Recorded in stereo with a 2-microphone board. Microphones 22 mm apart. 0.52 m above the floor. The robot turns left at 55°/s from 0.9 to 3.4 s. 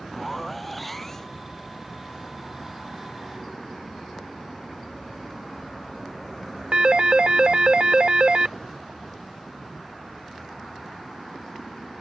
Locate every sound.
0.1 s a zipper: 5° left (ahead or behind); by 1.4 s 35° left (ahead or behind)
6.7 s a phone ringing: 50° right (ahead or behind)